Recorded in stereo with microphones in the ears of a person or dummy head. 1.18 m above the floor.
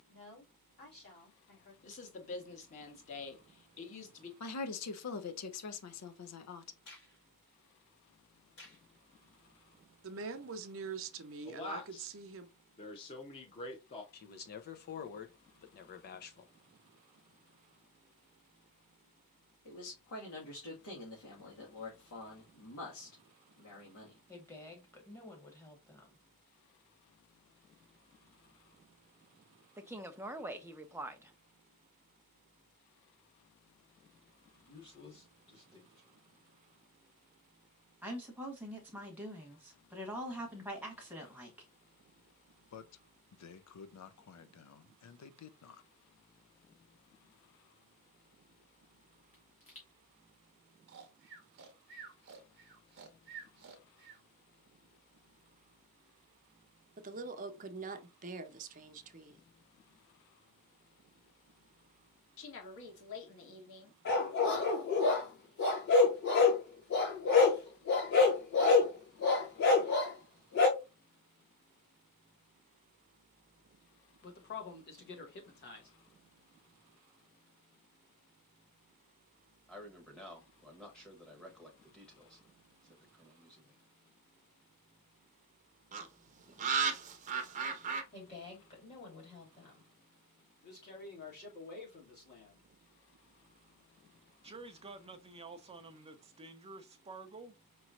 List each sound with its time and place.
0.1 s a woman speaking: 45° left (ahead or behind), 2 m
1.8 s a woman speaking: 40° left (ahead or behind), 1.2 m
4.4 s a woman speaking: 80° left, 0.8 m
6.8 s a crack: 70° left (ahead or behind), 3.5 m
10.0 s a woman speaking: 60° right (ahead or behind), 0.5 m
11.4 s a man speaking: 30° left (ahead or behind), 0.8 m
14.1 s a man speaking: 45° left (ahead or behind), 0.6 m
19.6 s a man speaking: 75° left (ahead or behind), 1.9 m
24.3 s a woman speaking: 15° left (ahead or behind), 1.5 m
29.8 s a woman speaking: 10° right (ahead or behind), 0.5 m
34.7 s a man speaking: 25° left (ahead or behind), 3 m
38.0 s a woman speaking: 5° right (ahead or behind), 1.2 m
42.7 s a man speaking: 85° left, 0.6 m
49.3 s a pop: 35° left (ahead or behind), 1.6 m
50.9 s snoring: 55° right (ahead or behind), 0.7 m
57.0 s a woman speaking: 40° right (ahead or behind), 0.6 m
62.4 s a woman speaking: 65° left (ahead or behind), 1.5 m
64.0 s a dog barking: 55° left (ahead or behind), 1.7 m
74.2 s a man speaking: 50° left (ahead or behind), 1.1 m
79.7 s a man speaking: 5° left (ahead or behind), 1.2 m
85.9 s a bird: 35° right (ahead or behind), 0.7 m
88.1 s a woman speaking: 30° left (ahead or behind), 3.5 m
90.6 s a man speaking: 50° left (ahead or behind), 2.0 m
94.4 s a man speaking: 25° right (ahead or behind), 0.5 m